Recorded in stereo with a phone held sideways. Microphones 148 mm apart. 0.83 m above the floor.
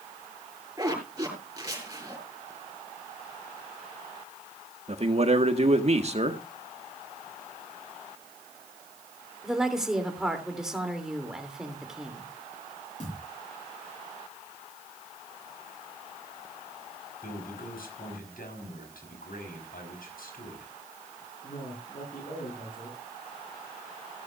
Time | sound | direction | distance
0.8 | a zipper | 25° right (ahead or behind) | 6 m
4.9 | a man speaking | 45° right (ahead or behind) | 1.6 m
9.4 | a woman speaking | 5° right (ahead or behind) | 3 m
13.0 | a thud | 55° left (ahead or behind) | 8.5 m
17.2 | a man speaking | 80° left | 5 m
21.4 | a man speaking | 65° left (ahead or behind) | 10 m